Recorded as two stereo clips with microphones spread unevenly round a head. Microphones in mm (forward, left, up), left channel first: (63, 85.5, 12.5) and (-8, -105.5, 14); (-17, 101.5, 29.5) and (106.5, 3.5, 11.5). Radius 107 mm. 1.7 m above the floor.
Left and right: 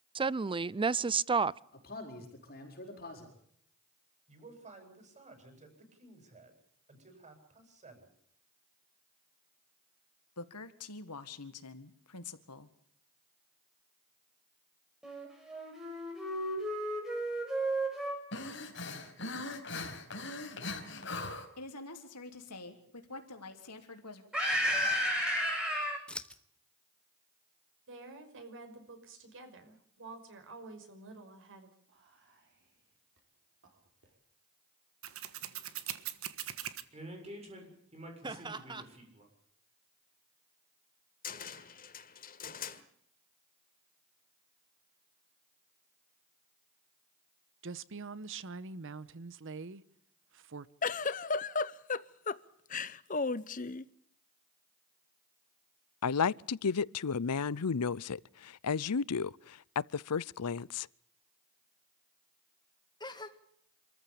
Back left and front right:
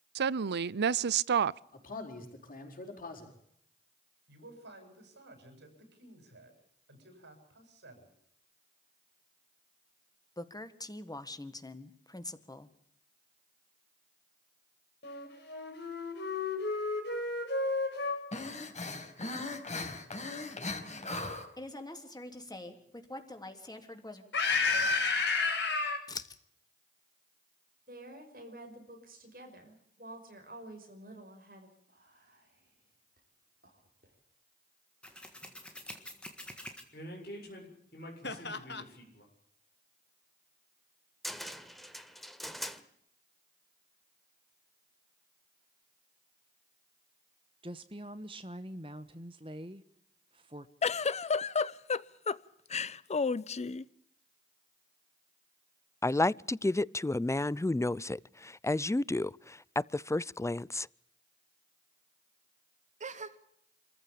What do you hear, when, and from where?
0.1 s a woman speaking: 45° right, 0.6 m
1.7 s a man speaking: 120° left, 5.5 m
4.3 s a man speaking: 55° right, 8 m
10.4 s a woman speaking: 75° left, 1.9 m
15.0 s a flute: 160° left, 5.5 m
18.3 s breathing: 105° left, 4 m
21.6 s a woman speaking: 80° left, 3.5 m
24.3 s a scream: 165° left, 8 m
26.1 s scissors: 150° left, 1.0 m
27.9 s a woman speaking: 90° right, 6 m
31.9 s whispering: 85° right, 5 m
35.0 s scissors: 135° right, 1.5 m
36.9 s a man speaking: 170° right, 7.5 m
38.2 s laughter: straight behind, 1.6 m
41.2 s a cupboard door: 60° left, 1.7 m
47.6 s a woman speaking: 105° right, 1.0 m
50.8 s a giggle: 115° left, 0.6 m
56.0 s a woman speaking: 70° left, 0.5 m
63.0 s a gasp: straight ahead, 2.0 m